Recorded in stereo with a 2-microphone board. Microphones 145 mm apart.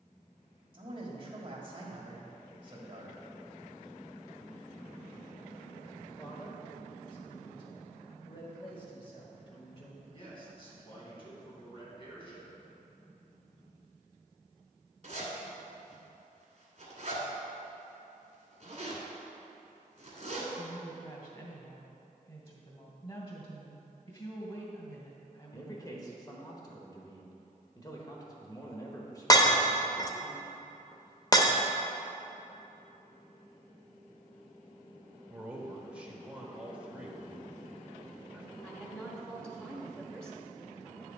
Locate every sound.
0.7 s a man speaking: 40° right (ahead or behind), 1.4 m
6.2 s a man speaking: 35° left (ahead or behind), 1.6 m
10.1 s a man speaking: 35° left (ahead or behind), 2.5 m
15.0 s a zipper: 50° right (ahead or behind), 1.6 m
20.6 s a woman speaking: 35° left (ahead or behind), 2 m
25.5 s a man speaking: 25° left (ahead or behind), 1.0 m
29.3 s breaking glass: 25° left (ahead or behind), 0.6 m
35.3 s a man speaking: 10° right (ahead or behind), 1.1 m
38.6 s a woman speaking: 5° left (ahead or behind), 1.0 m